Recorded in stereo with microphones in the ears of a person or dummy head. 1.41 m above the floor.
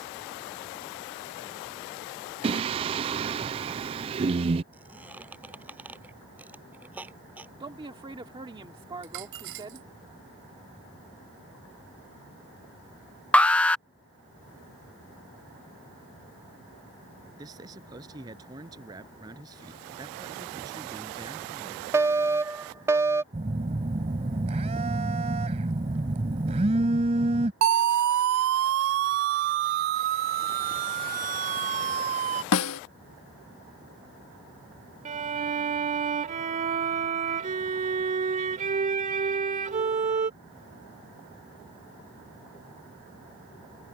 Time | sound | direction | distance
2.4 | singing | 30° right (ahead or behind) | ?
4.7 | a squeak | 5° right (ahead or behind) | ?
7.6 | a man speaking | 20° right (ahead or behind) | ?
9.0 | a dropped coin | 70° right (ahead or behind) | ?
13.3 | an alarm | 5° left (ahead or behind) | ?
17.4 | a man speaking | 25° right (ahead or behind) | ?
21.9 | a fire alarm | 15° right (ahead or behind) | ?
23.3 | a phone buzzing | 35° right (ahead or behind) | ?
27.6 | a siren | 85° right | ?
32.5 | a snare drum | 80° left | ?
35.0 | a violin | 40° right (ahead or behind) | ?